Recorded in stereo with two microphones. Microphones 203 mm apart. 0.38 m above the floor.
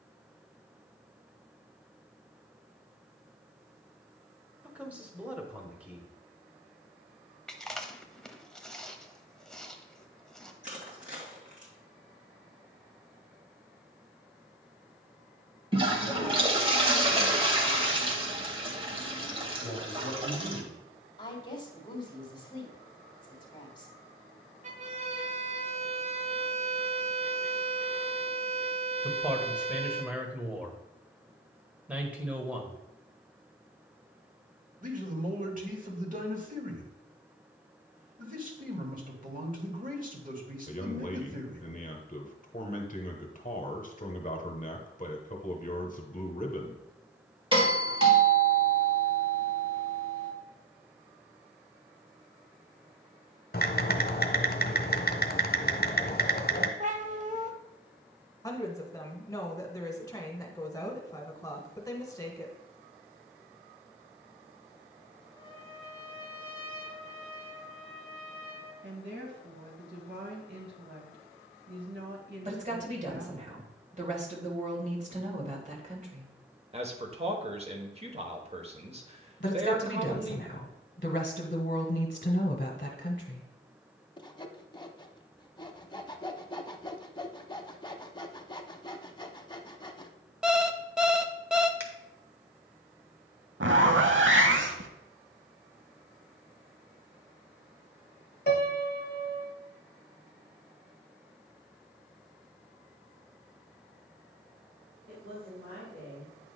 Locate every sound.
4.6 s a man speaking: 5° right (ahead or behind), 1.3 m
7.5 s chewing: centre (ahead or behind), 0.7 m
10.6 s crushing: 35° right (ahead or behind), 2 m
15.7 s a toilet flushing: 25° right (ahead or behind), 1.3 m
19.6 s a man speaking: 45° right (ahead or behind), 3 m
21.2 s a woman speaking: 20° left (ahead or behind), 2.0 m
24.6 s a violin: 35° right (ahead or behind), 1.0 m
29.0 s a man speaking: 5° right (ahead or behind), 1.3 m
34.8 s a man speaking: 40° right (ahead or behind), 1.7 m
40.7 s a man speaking: 40° left (ahead or behind), 1.1 m
47.5 s a doorbell: 25° right (ahead or behind), 1.7 m
53.5 s typing on a keyboard: 45° left (ahead or behind), 0.6 m
56.8 s a cat meowing: 35° right (ahead or behind), 0.8 m
58.4 s a woman speaking: 15° left (ahead or behind), 1.4 m
65.4 s a trumpet: 20° left (ahead or behind), 1.3 m
68.8 s a woman speaking: 55° right (ahead or behind), 2.0 m
72.4 s a woman speaking: 35° right (ahead or behind), 2 m
76.7 s a man speaking: 30° right (ahead or behind), 1.0 m
79.4 s a woman speaking: 45° left (ahead or behind), 1.2 m
84.2 s sawing: 20° left (ahead or behind), 0.5 m
90.4 s an alarm clock: 5° right (ahead or behind), 0.5 m
91.8 s a finger snap: 10° right (ahead or behind), 0.9 m
93.6 s a zipper: 65° right (ahead or behind), 0.7 m
98.5 s a piano: 50° left (ahead or behind), 1.1 m
105.1 s a woman speaking: 65° right (ahead or behind), 3 m